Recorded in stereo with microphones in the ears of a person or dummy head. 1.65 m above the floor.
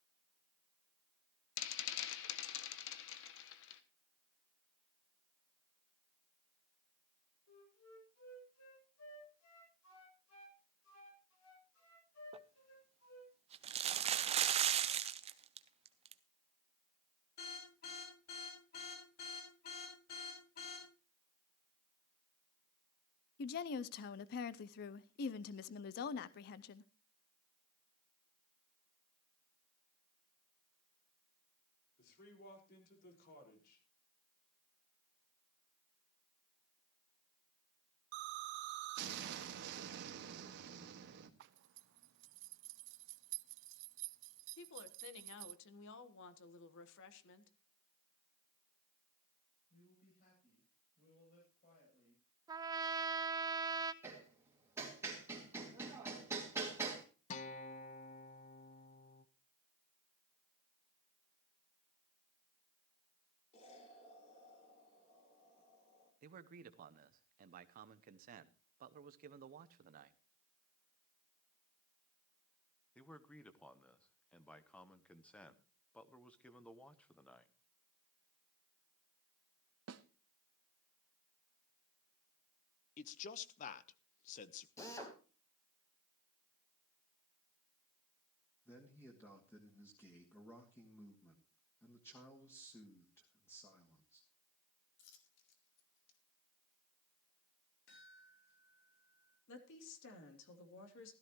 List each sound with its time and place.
1.6 s a rattle: 80° left, 1.3 m
7.5 s a flute: 85° left, 6.5 m
12.3 s crumpling: 30° right (ahead or behind), 0.6 m
17.4 s an alarm: 50° left (ahead or behind), 6 m
23.4 s a woman speaking: 50° left (ahead or behind), 0.5 m
32.0 s a man speaking: 60° left (ahead or behind), 5 m
38.1 s an explosion: 60° right (ahead or behind), 1.6 m
41.4 s a zipper: 65° right (ahead or behind), 0.6 m
44.6 s a woman speaking: 80° left, 1.4 m
49.7 s a man speaking: 50° left (ahead or behind), 9 m
52.5 s a trumpet: 15° right (ahead or behind), 0.5 m
54.0 s hammering: 15° right (ahead or behind), 3.5 m
57.3 s a guitar: 45° left (ahead or behind), 0.9 m
63.5 s an explosion: 40° left (ahead or behind), 5 m
66.2 s a man speaking: 45° right (ahead or behind), 0.9 m
73.0 s a man speaking: 5° left (ahead or behind), 0.9 m
79.9 s a snare drum: 80° right, 0.8 m
83.0 s a man speaking: 50° left (ahead or behind), 1.1 m
84.8 s a drill: 20° left (ahead or behind), 4.5 m
88.7 s a man speaking: 15° left (ahead or behind), 1.9 m
95.0 s a dropped coin: 65° left (ahead or behind), 2 m
97.9 s a chime: 80° left, 8 m
99.5 s a woman speaking: 85° left, 3 m